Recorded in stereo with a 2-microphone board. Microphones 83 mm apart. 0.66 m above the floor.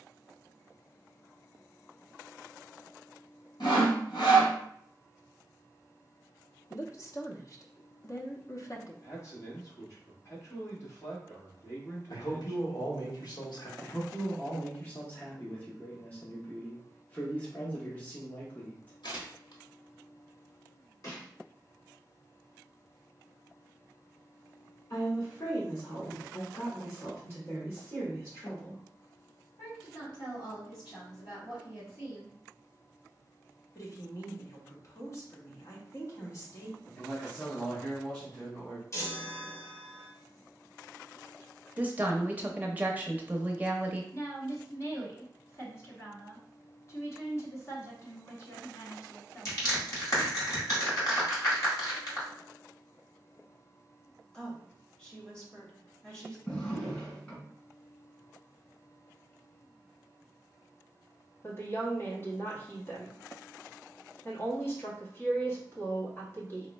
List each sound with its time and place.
3.6 s sawing: 65° left (ahead or behind), 1.9 m
6.7 s a woman speaking: 40° left (ahead or behind), 0.7 m
9.0 s a man speaking: 40° left (ahead or behind), 1.5 m
12.1 s a man speaking: 60° left (ahead or behind), 1.3 m
13.8 s a man speaking: 20° left (ahead or behind), 1.1 m
19.0 s tearing paper: 85° left, 1.0 m
21.0 s a snare drum: 45° left (ahead or behind), 1.8 m
24.9 s a woman speaking: 35° left (ahead or behind), 2 m
29.6 s a woman speaking: 55° left (ahead or behind), 2 m
33.8 s a woman speaking: 40° left (ahead or behind), 1.4 m
36.8 s a man speaking: 20° left (ahead or behind), 2.0 m
38.9 s a chime: 35° left (ahead or behind), 1.1 m
41.8 s a woman speaking: 20° right (ahead or behind), 0.7 m
44.1 s a woman speaking: 35° left (ahead or behind), 1.3 m
49.5 s crushing: 45° left (ahead or behind), 1.8 m
54.3 s a woman speaking: 15° left (ahead or behind), 1.8 m
56.5 s a drawer: 20° left (ahead or behind), 2 m
61.4 s a woman speaking: 30° left (ahead or behind), 1.3 m